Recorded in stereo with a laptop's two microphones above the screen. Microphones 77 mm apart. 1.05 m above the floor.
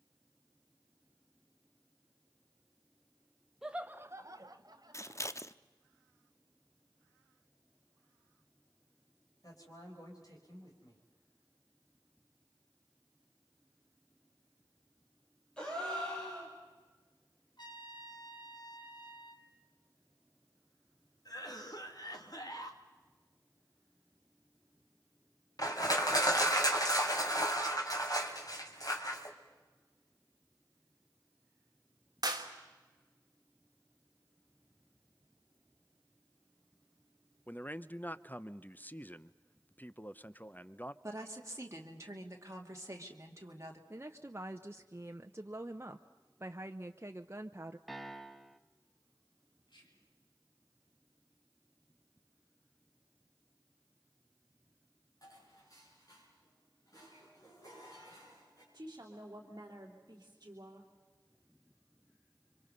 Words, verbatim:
That's why I'm going to take him with me. When the rains do not come in due season, the people of Central Angot... But I succeeded in turning the conversation into another. They next devised a scheme to blow him up by hiding a keg of gunpowder. You shall know what manner of beast you are.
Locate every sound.
3.6 s laughter: 5° right (ahead or behind), 0.8 m; by 5.2 s 60° right (ahead or behind), 1.5 m
4.9 s scissors: 40° left (ahead or behind), 0.6 m
9.4 s a man speaking: 50° left (ahead or behind), 4.5 m
15.6 s a gasp: 10° left (ahead or behind), 5 m
17.6 s a trumpet: 70° left (ahead or behind), 2 m
21.2 s a cough: 55° left (ahead or behind), 2 m
25.6 s crushing: 50° left (ahead or behind), 3 m
32.2 s a clap: 55° right (ahead or behind), 1.9 m
37.5 s a man speaking: 25° left (ahead or behind), 0.7 m
41.0 s a woman speaking: 40° right (ahead or behind), 2 m
43.9 s a woman speaking: 30° right (ahead or behind), 0.8 m
47.9 s a piano: centre (ahead or behind), 0.6 m
49.7 s whispering: 70° left (ahead or behind), 1.7 m
55.2 s dishes clattering: 50° left (ahead or behind), 8 m
58.7 s a woman speaking: 45° right (ahead or behind), 3.5 m